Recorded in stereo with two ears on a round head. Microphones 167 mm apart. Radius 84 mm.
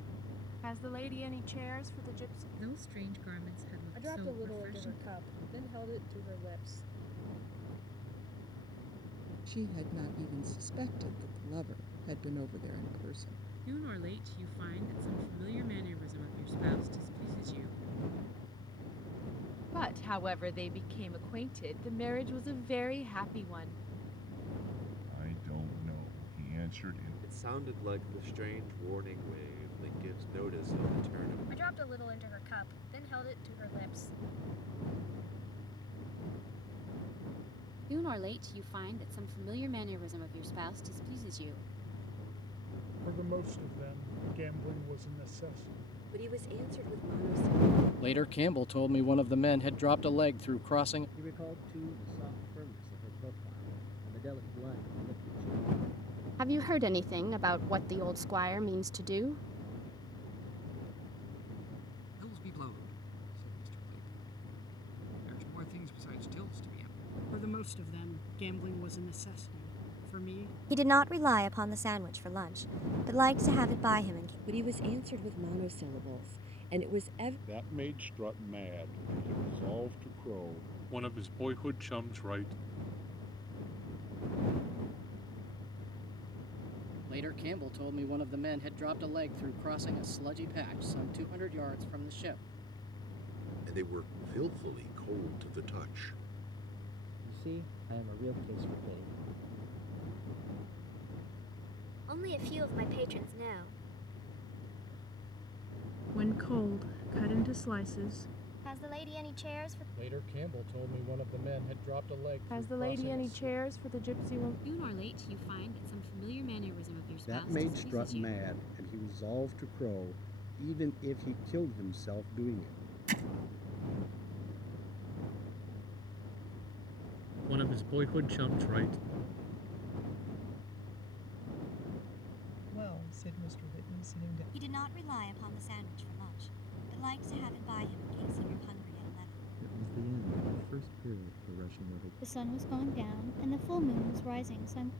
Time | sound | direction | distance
0.6 | a woman speaking | 5° left (ahead or behind) | ?
2.5 | a woman speaking | 75° right (ahead or behind) | ?
3.9 | a woman speaking | 20° right (ahead or behind) | ?
9.5 | a woman speaking | 25° right (ahead or behind) | ?
13.7 | a woman speaking | 70° right (ahead or behind) | ?
19.7 | a woman speaking | 5° left (ahead or behind) | ?
25.1 | a man speaking | 50° right (ahead or behind) | ?
27.2 | a man speaking | 60° right (ahead or behind) | ?
31.5 | a woman speaking | 75° left (ahead or behind) | ?
37.9 | a woman speaking | 20° right (ahead or behind) | ?
43.0 | a man speaking | 45° right (ahead or behind) | ?
46.1 | a woman speaking | 60° right (ahead or behind) | ?
48.0 | a man speaking | 35° left (ahead or behind) | ?
51.2 | a man speaking | 5° right (ahead or behind) | ?
56.4 | a woman speaking | 20° right (ahead or behind) | ?
62.2 | a man speaking | 80° left | ?
67.3 | a man speaking | 35° left (ahead or behind) | ?
70.7 | a woman speaking | 15° right (ahead or behind) | ?
74.5 | a woman speaking | 35° right (ahead or behind) | ?
77.5 | a man speaking | 10° right (ahead or behind) | ?
80.9 | a man speaking | centre (ahead or behind) | ?
87.1 | a man speaking | 55° right (ahead or behind) | ?
93.7 | a man speaking | 65° right (ahead or behind) | ?
97.2 | a man speaking | 65° right (ahead or behind) | ?
102.1 | a woman speaking | 65° right (ahead or behind) | ?
106.1 | a woman speaking | 5° left (ahead or behind) | ?
108.7 | a woman speaking | centre (ahead or behind) | ?
110.0 | a man speaking | 40° right (ahead or behind) | ?
112.5 | a woman speaking | 15° left (ahead or behind) | ?
114.6 | a woman speaking | 35° left (ahead or behind) | ?
117.3 | a man speaking | 20° left (ahead or behind) | ?
123.1 | hammering | 50° right (ahead or behind) | ?
127.5 | a man speaking | 60° right (ahead or behind) | ?
132.7 | a woman speaking | 40° left (ahead or behind) | ?
134.5 | a woman speaking | 40° left (ahead or behind) | ?
139.6 | a man speaking | 55° right (ahead or behind) | ?
142.2 | a woman speaking | centre (ahead or behind) | ?